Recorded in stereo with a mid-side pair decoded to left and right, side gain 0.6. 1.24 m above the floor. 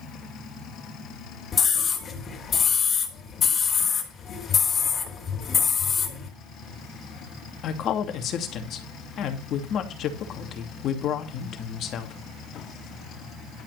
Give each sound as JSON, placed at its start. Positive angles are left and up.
{"t": 1.5, "sound": "a scream", "azimuth_deg": 35, "distance_m": 3.5}
{"t": 7.6, "sound": "a woman speaking", "azimuth_deg": 50, "distance_m": 2.5}